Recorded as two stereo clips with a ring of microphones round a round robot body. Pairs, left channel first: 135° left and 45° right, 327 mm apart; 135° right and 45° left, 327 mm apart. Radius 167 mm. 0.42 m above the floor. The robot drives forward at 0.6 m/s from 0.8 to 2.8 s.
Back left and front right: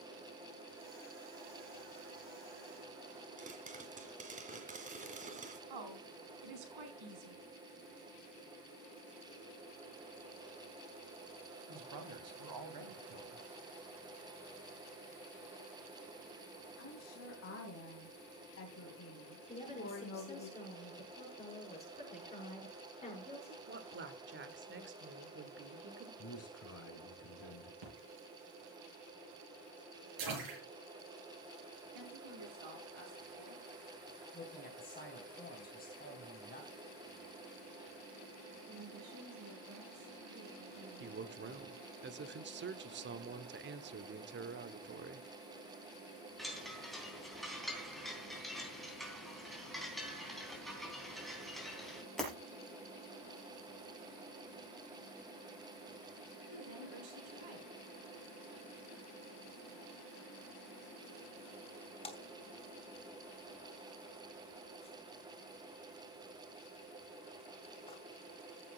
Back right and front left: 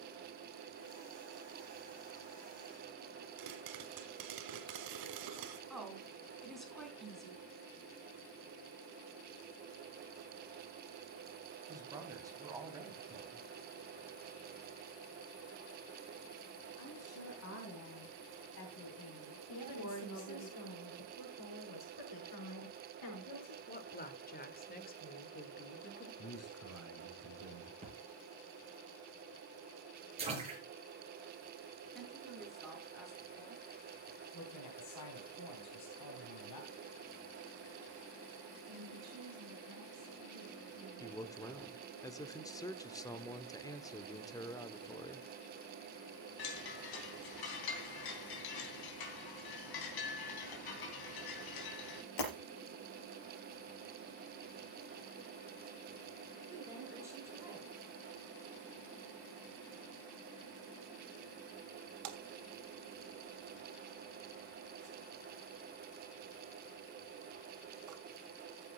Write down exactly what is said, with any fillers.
Oh, it is quite easy. These buckets are all down. I'm sure I am, echoed Amy, poring over the onion. What Blackjack's next move would be, he could... Who's trying to condemn it? And for yourself, that's the looking at the sign of thorns was telling me nothing. He looked around, as if in search of someone to answer the interrogatory.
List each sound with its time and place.
3.4 s a pop: 20° left, 2 m
5.7 s a woman speaking: 45° right, 3.5 m
11.7 s a woman speaking: 35° right, 3.5 m
16.8 s a woman speaking: 175° right, 3 m
19.5 s a woman speaking: 155° right, 6.5 m
23.7 s a woman speaking: 85° right, 1.8 m
26.2 s a man speaking: straight behind, 5 m
27.8 s a splash: 25° right, 7.5 m
31.9 s a woman speaking: 45° right, 6.5 m
34.3 s a man speaking: 165° right, 3.5 m
38.7 s a woman speaking: 5° left, 8 m
41.0 s a man speaking: 65° right, 0.8 m
46.4 s a chime: 135° right, 3 m
52.2 s breaking glass: 135° right, 5 m
56.5 s a woman speaking: 35° right, 6.5 m
62.0 s a splash: 65° left, 2 m